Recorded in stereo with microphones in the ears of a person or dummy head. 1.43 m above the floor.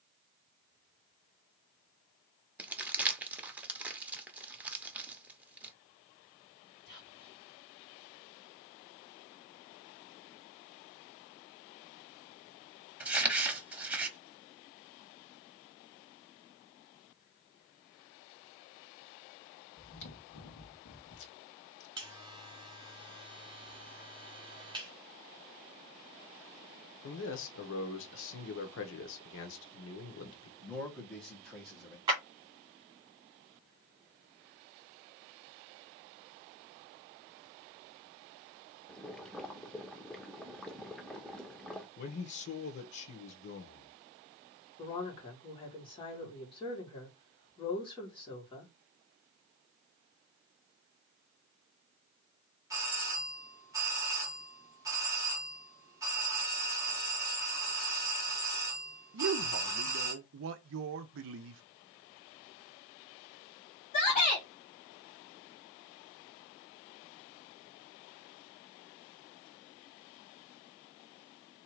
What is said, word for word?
From this arose a singular prejudice against New England. Nor could they see traces of it. When he saw that she was gone, Veronica, who had been silently observing her, rose from the sofa, You hardly know what your belief. Stop it!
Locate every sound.
2.6 s crumpling: 10° right (ahead or behind), 0.7 m
6.9 s whispering: 55° left (ahead or behind), 1.4 m
13.0 s crumpling: 10° right (ahead or behind), 0.9 m
19.8 s chewing: 65° left (ahead or behind), 1.2 m
22.0 s a buzzer: 25° right (ahead or behind), 1.0 m
27.0 s a man speaking: 70° left (ahead or behind), 0.9 m
30.6 s a man speaking: centre (ahead or behind), 1.7 m
32.1 s a clap: 30° right (ahead or behind), 1.9 m
38.9 s boiling: centre (ahead or behind), 0.7 m
42.0 s a man speaking: 60° left (ahead or behind), 1.0 m
44.8 s a woman speaking: 20° left (ahead or behind), 2 m
52.7 s a doorbell: 15° right (ahead or behind), 1.2 m
59.1 s a man speaking: 75° right (ahead or behind), 0.6 m
63.9 s a shout: 35° left (ahead or behind), 1.1 m